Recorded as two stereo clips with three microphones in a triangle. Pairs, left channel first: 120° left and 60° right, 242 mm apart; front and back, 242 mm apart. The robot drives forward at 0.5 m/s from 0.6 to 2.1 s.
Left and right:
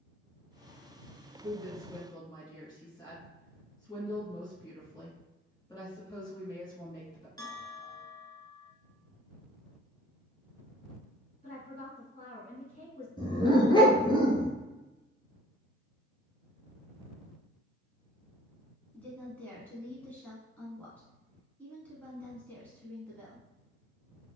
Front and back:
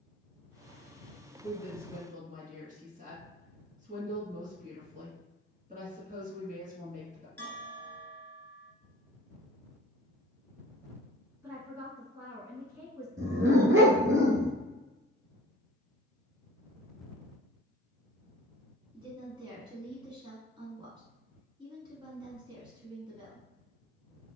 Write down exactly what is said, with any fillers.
We've been swindled, my dears, he said. Swindled most beautifully. But I suppose we may as well make the best. But I forgot the flour, and the cake was... He did not dare to leave the shelf unwatched, even to run downstairs to ring the bell.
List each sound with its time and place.
1.4 s a woman speaking: straight behind, 1.4 m
7.4 s a bell: 170° right, 1.0 m
11.4 s a woman speaking: 120° left, 1.2 m
13.2 s a dog barking: 170° right, 0.8 m
18.9 s a woman speaking: 170° right, 1.1 m